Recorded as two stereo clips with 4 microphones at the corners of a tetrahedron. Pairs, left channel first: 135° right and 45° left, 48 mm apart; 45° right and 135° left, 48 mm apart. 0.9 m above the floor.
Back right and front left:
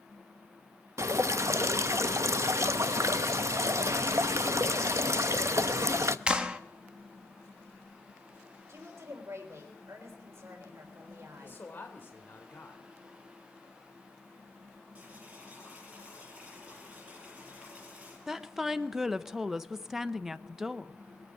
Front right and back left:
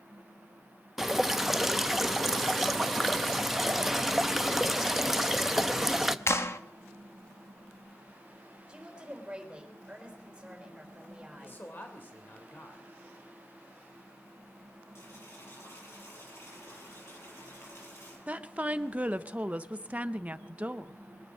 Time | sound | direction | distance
1.0 | dripping | 50° left | 0.6 m
6.3 | a clap | 25° right | 0.8 m
8.7 | a woman speaking | 65° left | 4 m
11.4 | a man speaking | 90° right | 3 m
14.9 | boiling | 20° right | 7.5 m
18.3 | a woman speaking | 120° left | 0.7 m